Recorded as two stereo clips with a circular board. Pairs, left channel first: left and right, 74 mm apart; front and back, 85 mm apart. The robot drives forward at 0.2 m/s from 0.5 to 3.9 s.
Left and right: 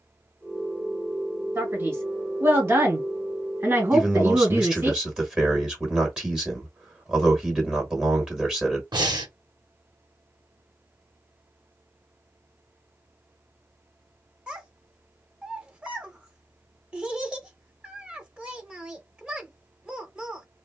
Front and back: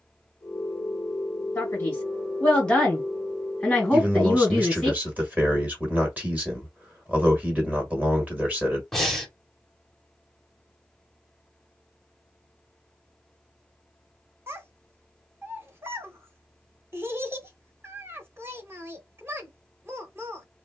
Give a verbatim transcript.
Socrates. Well done, and I hope Even the that you will most do the same. mischievous of the fairies would not tease him, although he did not belong to their set of...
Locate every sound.
1.6 s a man speaking: 55° right, 1.8 m; by 4.9 s 80° right, 1.7 m
3.9 s a man speaking: 145° right, 1.2 m
8.9 s breathing: 85° right, 0.8 m
14.5 s a child speaking: 155° right, 0.7 m